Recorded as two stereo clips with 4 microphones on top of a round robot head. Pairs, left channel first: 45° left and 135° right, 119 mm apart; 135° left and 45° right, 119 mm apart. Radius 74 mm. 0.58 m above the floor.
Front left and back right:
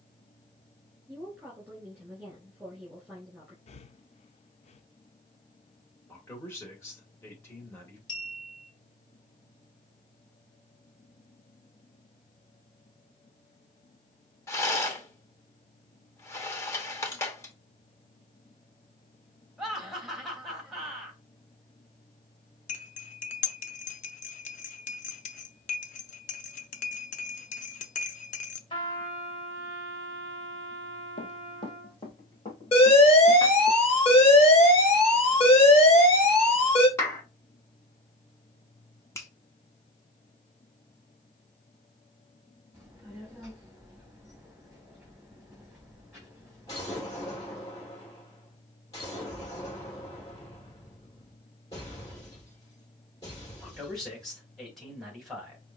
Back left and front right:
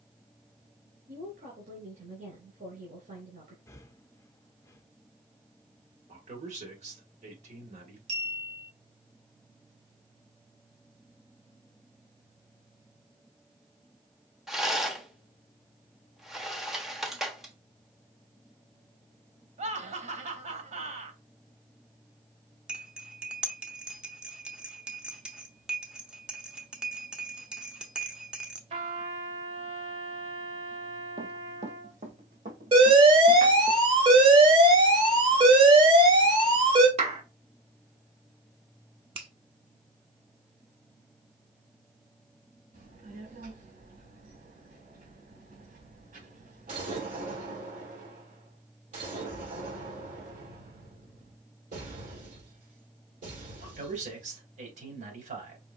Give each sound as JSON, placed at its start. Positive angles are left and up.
{"t": 1.1, "sound": "a woman speaking", "azimuth_deg": -50, "distance_m": 2.5}
{"t": 3.7, "sound": "breathing", "azimuth_deg": 70, "distance_m": 0.5}
{"t": 6.1, "sound": "a man speaking", "azimuth_deg": -25, "distance_m": 2.0}
{"t": 8.1, "sound": "a clink", "azimuth_deg": -10, "distance_m": 1.7}
{"t": 14.5, "sound": "a rattle", "azimuth_deg": 35, "distance_m": 1.2}
{"t": 19.6, "sound": "laughter", "azimuth_deg": -50, "distance_m": 1.9}
{"t": 22.7, "sound": "cutlery clinking", "azimuth_deg": 35, "distance_m": 0.8}
{"t": 28.7, "sound": "a trumpet", "azimuth_deg": -10, "distance_m": 3.0}
{"t": 31.2, "sound": "running footsteps", "azimuth_deg": 5, "distance_m": 1.2}
{"t": 32.7, "sound": "an alarm", "azimuth_deg": -5, "distance_m": 2.5}
{"t": 37.0, "sound": "a clap", "azimuth_deg": -20, "distance_m": 1.8}
{"t": 39.1, "sound": "a finger snap", "azimuth_deg": -15, "distance_m": 1.1}
{"t": 42.7, "sound": "a child speaking", "azimuth_deg": -40, "distance_m": 3.0}
{"t": 46.7, "sound": "an explosion", "azimuth_deg": -20, "distance_m": 3.0}
{"t": 53.6, "sound": "a man speaking", "azimuth_deg": -40, "distance_m": 2.5}